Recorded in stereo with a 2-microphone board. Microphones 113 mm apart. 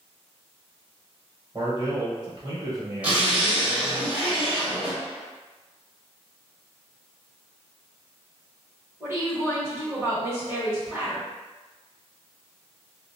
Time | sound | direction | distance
1.5 | a man speaking | 35° right (ahead or behind) | 1.2 m
3.0 | a zipper | 15° right (ahead or behind) | 1.8 m
9.0 | a woman speaking | 25° right (ahead or behind) | 1.6 m